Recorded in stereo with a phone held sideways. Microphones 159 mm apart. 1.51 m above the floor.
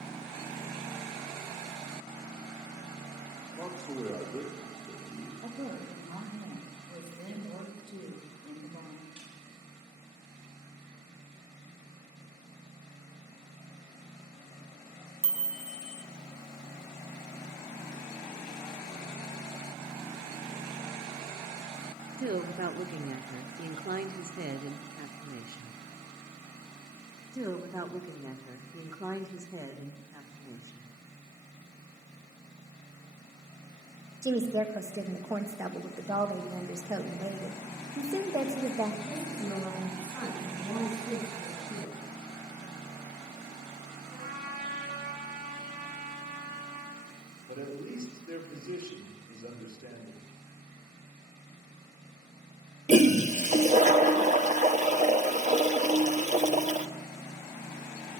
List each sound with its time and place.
3.6 s a man speaking: 15° right (ahead or behind), 2.5 m
5.4 s a woman speaking: 30° right (ahead or behind), 3 m
9.2 s a snare drum: 5° left (ahead or behind), 6.5 m
15.2 s a chime: 45° right (ahead or behind), 1.4 m
22.2 s a woman speaking: 70° right (ahead or behind), 0.5 m
27.3 s a woman speaking: 20° right (ahead or behind), 1.4 m
34.2 s a woman speaking: 20° right (ahead or behind), 1.1 m
39.0 s a woman speaking: 10° left (ahead or behind), 7 m
44.1 s a trumpet: 65° right (ahead or behind), 5.5 m
47.5 s a man speaking: 65° right (ahead or behind), 2.5 m
52.9 s a toilet flushing: 50° right (ahead or behind), 0.7 m